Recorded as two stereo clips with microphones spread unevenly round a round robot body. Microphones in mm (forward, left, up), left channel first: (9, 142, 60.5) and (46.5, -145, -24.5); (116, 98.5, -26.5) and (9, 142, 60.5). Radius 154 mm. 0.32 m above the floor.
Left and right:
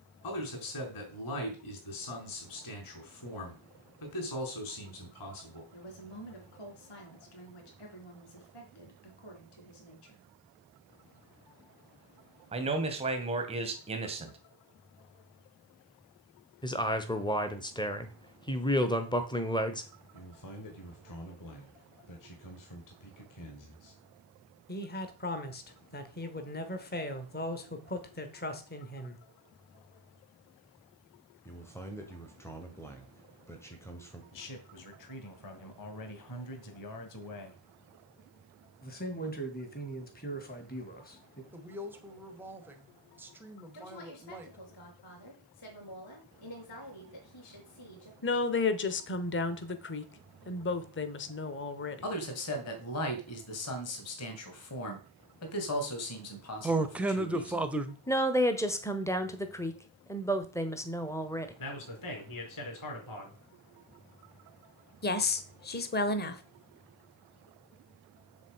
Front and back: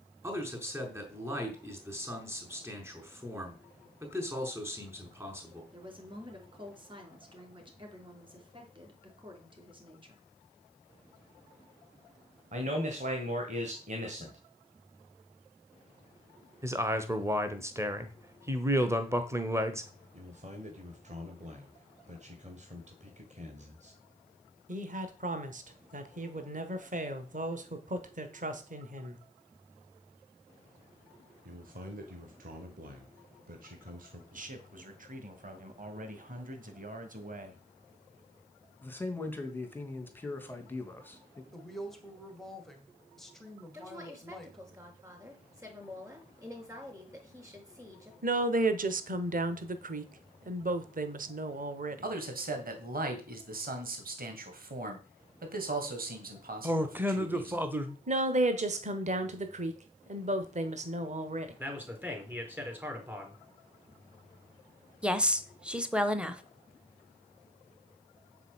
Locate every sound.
0.2 s a man speaking: 80° left, 5.5 m
5.7 s a woman speaking: 100° left, 4.5 m
12.5 s a man speaking: 130° right, 2.0 m
16.6 s a man speaking: 5° left, 1.1 m
20.1 s a man speaking: 105° left, 2 m
24.7 s a man speaking: 145° left, 1.5 m
31.4 s a man speaking: 160° right, 1.5 m
34.3 s a man speaking: 130° left, 2.5 m
38.8 s a man speaking: 35° left, 3 m
41.5 s a woman speaking: 25° right, 1.7 m
43.7 s a woman speaking: 85° left, 5 m
48.2 s a woman speaking: 140° left, 1.0 m
52.0 s a man speaking: 145° left, 3 m
56.6 s a man speaking: 45° right, 1.0 m
58.1 s a woman speaking: 155° right, 1.1 m
61.6 s a man speaking: 75° left, 4.5 m
65.0 s a woman speaking: 35° left, 1.4 m